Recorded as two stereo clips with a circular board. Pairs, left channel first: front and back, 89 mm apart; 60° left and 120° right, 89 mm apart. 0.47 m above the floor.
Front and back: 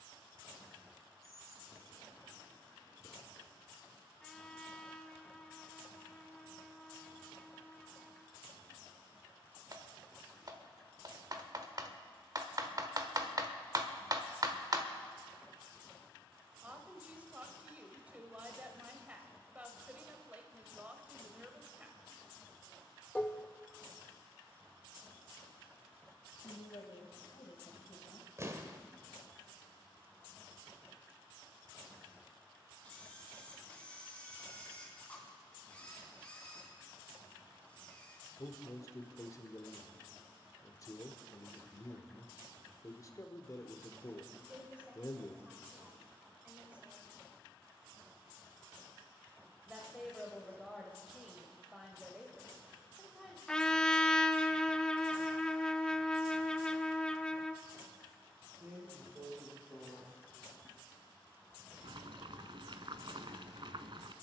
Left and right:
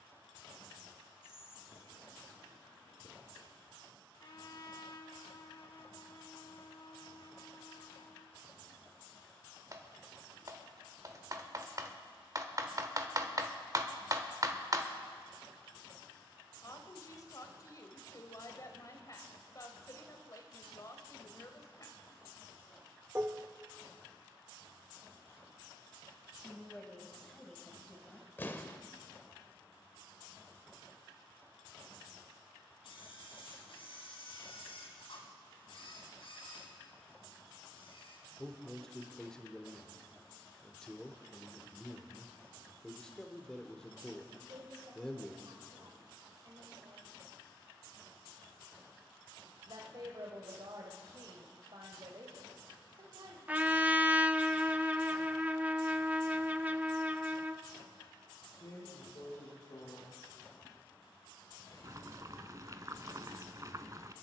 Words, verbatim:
Why that mind happens about sitting up late and exhausted and nervous cat. Both notes were facing the lamp until, when it was near enough, they discovered that it was a boy. Then they that favorable regard of keen finds their labor. Sometimes then the boy was gone.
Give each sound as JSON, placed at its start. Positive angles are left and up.
{"t": 1.2, "sound": "whispering", "azimuth_deg": 50, "distance_m": 6.0}
{"t": 4.2, "sound": "a trumpet", "azimuth_deg": 75, "distance_m": 0.8}
{"t": 9.7, "sound": "typing on a keyboard", "azimuth_deg": -155, "distance_m": 1.2}
{"t": 16.6, "sound": "a woman speaking", "azimuth_deg": 105, "distance_m": 1.8}
{"t": 23.1, "sound": "dishes clattering", "azimuth_deg": -70, "distance_m": 0.8}
{"t": 26.4, "sound": "a woman speaking", "azimuth_deg": -20, "distance_m": 2.0}
{"t": 28.4, "sound": "an explosion", "azimuth_deg": 125, "distance_m": 1.3}
{"t": 32.8, "sound": "a camera shutter", "azimuth_deg": 70, "distance_m": 3.5}
{"t": 38.4, "sound": "a man speaking", "azimuth_deg": -20, "distance_m": 1.5}
{"t": 44.4, "sound": "a woman speaking", "azimuth_deg": -110, "distance_m": 2.0}
{"t": 49.7, "sound": "a woman speaking", "azimuth_deg": -95, "distance_m": 1.7}
{"t": 53.5, "sound": "a trumpet", "azimuth_deg": -70, "distance_m": 0.5}
{"t": 58.6, "sound": "a drawer", "azimuth_deg": 105, "distance_m": 4.5}
{"t": 61.8, "sound": "boiling", "azimuth_deg": -170, "distance_m": 0.8}